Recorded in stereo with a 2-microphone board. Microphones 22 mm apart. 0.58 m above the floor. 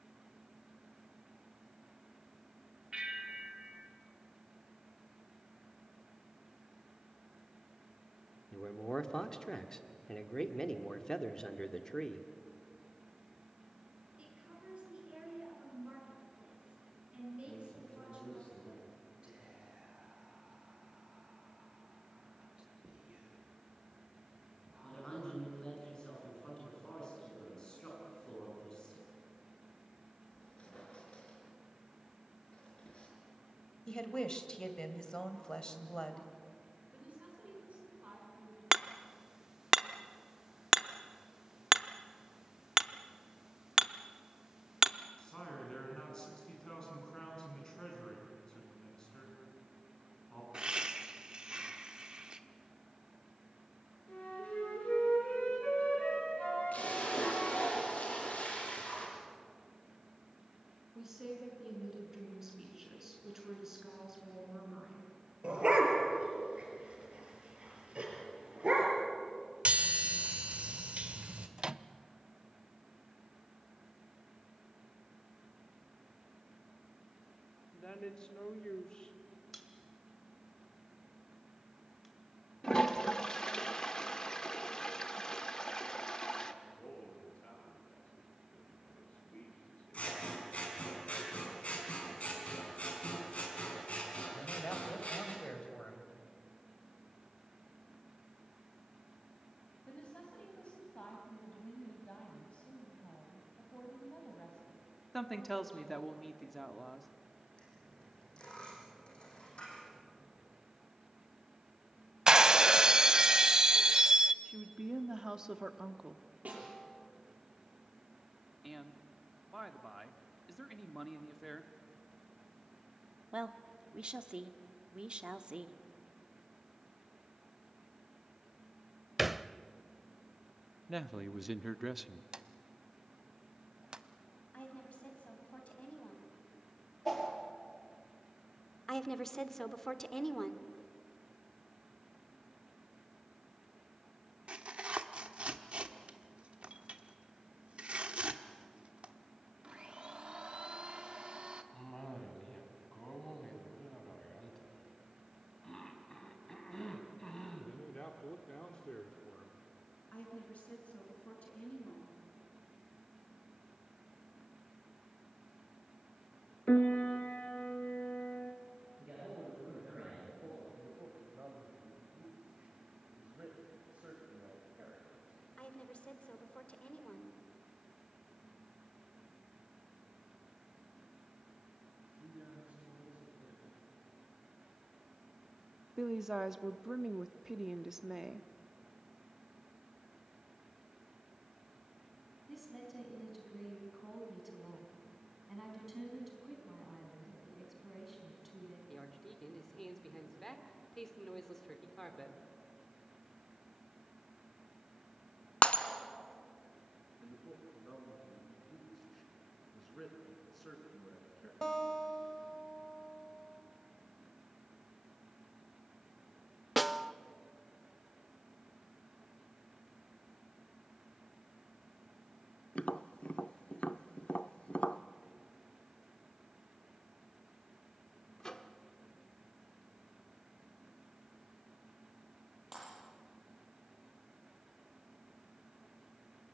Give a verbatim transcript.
There were more fox tracks and a great many more feathers under the tree. It covers the area of a marketplace and makes the watch look good. Father Anjou planted himself in front of the forest keeper and struck the floor with his stick. He had wished he had been his own flesh and blood. The necessity for supply food. Sire, there are not sixty thousand crowns in the treasury, answered the minister. I'll... We say that the emitted dream speeches, which were disguised by the murmuring, then it's no use. The necessity for supply from the dwindling diamonds soon, however, afforded another respite. Something tells me that we'll meet these outlaws. She would be in the house of her uncle. And, by the by, is there any money in the affair? Well, we shall see. We shall see. Natalie was in her dressing room. I have never said so before to anyone. I have never said so before to anyone. Look downstairs for him. I have never said so before to anyone. He got hold of the room and ran and pulled up a book relatively huge. It was written in circular characters. I have never said so before to anyone. Billy's eyes were brimming with pity and dismay. This letter in a degree recalled me to life, and I determined to quit my island at the expiration of two days. The Archdeacon, his hands behind his back, paced the noiseless turkey carpet. In the book, relatively huge, was written in circular characters.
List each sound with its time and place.
2.9 s a bell: 40° right (ahead or behind), 1.6 m
8.5 s a man speaking: 30° left (ahead or behind), 1.7 m
14.2 s a woman speaking: 50° right (ahead or behind), 8.5 m
17.5 s a man speaking: 55° left (ahead or behind), 6.5 m
19.2 s whispering: 50° right (ahead or behind), 8 m
24.8 s a woman speaking: 35° left (ahead or behind), 7 m
30.3 s a squeak: 55° left (ahead or behind), 5.5 m
33.9 s a woman speaking: 35° left (ahead or behind), 2.5 m
36.9 s a woman speaking: 70° right (ahead or behind), 8 m
38.7 s hammering: 20° right (ahead or behind), 0.6 m
45.2 s a man speaking: 30° left (ahead or behind), 7.5 m
50.5 s laughter: 35° right (ahead or behind), 1.8 m
54.1 s a flute: 75° left (ahead or behind), 8 m
56.7 s a splash: 90° left, 9.5 m
61.0 s a woman speaking: 15° right (ahead or behind), 6.5 m
65.4 s a dog barking: 50° right (ahead or behind), 6 m
69.7 s a chime: 60° right (ahead or behind), 1.7 m
71.6 s a microwave: 35° right (ahead or behind), 0.5 m
77.7 s a woman speaking: 40° left (ahead or behind), 1.4 m
79.5 s a pop: centre (ahead or behind), 2.5 m
82.6 s a toilet flushing: 35° left (ahead or behind), 1.4 m
86.6 s a man speaking: 80° left, 8.5 m
89.9 s scissors: 75° left (ahead or behind), 6 m
94.3 s a man speaking: 60° left (ahead or behind), 4 m
99.9 s a woman speaking: 60° left (ahead or behind), 3.5 m
105.1 s a woman speaking: 10° left (ahead or behind), 1.3 m
107.6 s a dropped coin: 45° left (ahead or behind), 9 m
112.3 s breaking glass: 35° right (ahead or behind), 0.5 m
114.4 s a woman speaking: 25° right (ahead or behind), 1.1 m
116.5 s a snare drum: 75° right (ahead or behind), 7.5 m
118.6 s a man speaking: centre (ahead or behind), 1.1 m
123.3 s a woman speaking: 40° right (ahead or behind), 1.1 m
129.2 s a thud: 10° right (ahead or behind), 0.6 m
130.9 s a man speaking: 5° right (ahead or behind), 0.6 m
132.3 s a drawer: 40° right (ahead or behind), 0.8 m
134.5 s a woman speaking: 75° left (ahead or behind), 4 m
137.1 s a whoosh: 5° left (ahead or behind), 5.5 m
138.9 s a woman speaking: 20° left (ahead or behind), 1.4 m
144.5 s tearing paper: 55° right (ahead or behind), 1.2 m
149.6 s a blender: 40° right (ahead or behind), 1.3 m
151.7 s a cough: 25° left (ahead or behind), 4 m
157.6 s a man speaking: 40° left (ahead or behind), 1.8 m
160.1 s a woman speaking: 75° left (ahead or behind), 6.5 m
166.7 s a piano: 80° left, 2.0 m
169.0 s a man speaking: 45° right (ahead or behind), 9 m
170.7 s a man speaking: 55° right (ahead or behind), 3.5 m
175.6 s a woman speaking: 65° left (ahead or behind), 1.9 m
182.0 s a man speaking: 75° right (ahead or behind), 5 m
186.0 s a woman speaking: 15° right (ahead or behind), 0.6 m
192.5 s a woman speaking: 5° right (ahead or behind), 4 m
198.9 s a man speaking: 20° left (ahead or behind), 2 m
205.6 s breaking glass: 55° left (ahead or behind), 1.3 m
207.2 s a man speaking: 5° left (ahead or behind), 5.5 m
211.6 s a guitar: 20° left (ahead or behind), 2 m
216.8 s a snare drum: centre (ahead or behind), 0.6 m
222.8 s tapping: 65° left (ahead or behind), 0.6 m
228.4 s a microwave: 30° left (ahead or behind), 1.2 m
232.7 s breaking glass: 10° right (ahead or behind), 9 m